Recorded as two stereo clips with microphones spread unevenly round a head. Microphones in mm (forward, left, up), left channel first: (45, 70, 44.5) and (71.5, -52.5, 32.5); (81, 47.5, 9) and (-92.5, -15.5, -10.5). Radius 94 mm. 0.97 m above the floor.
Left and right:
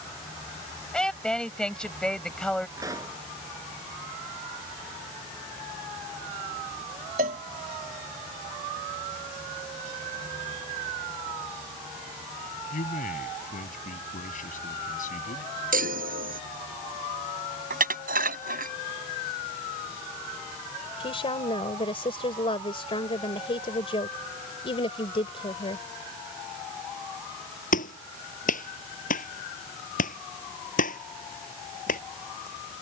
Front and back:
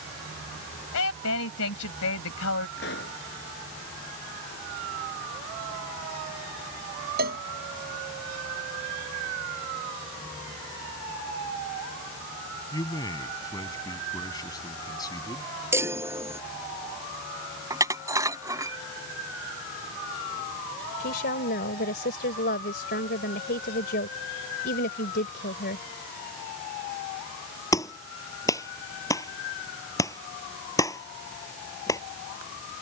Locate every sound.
0.9 s a woman speaking: 20° left
2.8 s a pop: 15° right
7.2 s a cowbell: 115° right
12.7 s a man speaking: 90° left
15.7 s a chime: 80° right
17.7 s dishes clattering: 85° right
21.0 s a woman speaking: 55° left
27.7 s a clap: 95° left